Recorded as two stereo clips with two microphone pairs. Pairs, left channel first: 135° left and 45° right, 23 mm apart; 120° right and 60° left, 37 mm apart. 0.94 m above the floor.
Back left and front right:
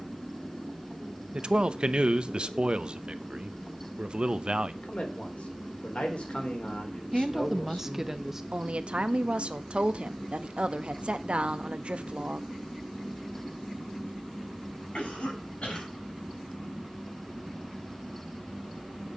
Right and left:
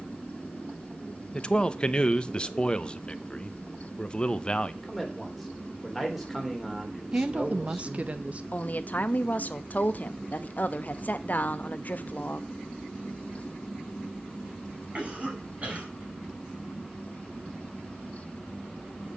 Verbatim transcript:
The twelve canoes, the spoils of victory, were of little value. Come at once, for night is coming on. Handle the musket and the... Only a timely rustle told him that the other had sat down on a drift log.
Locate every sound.
1.3 s a man speaking: 60° right, 0.7 m
4.8 s a man speaking: 155° left, 3 m
7.1 s a woman speaking: 25° left, 1.0 m
8.5 s a woman speaking: 75° right, 0.8 m
14.9 s a cough: 115° left, 7 m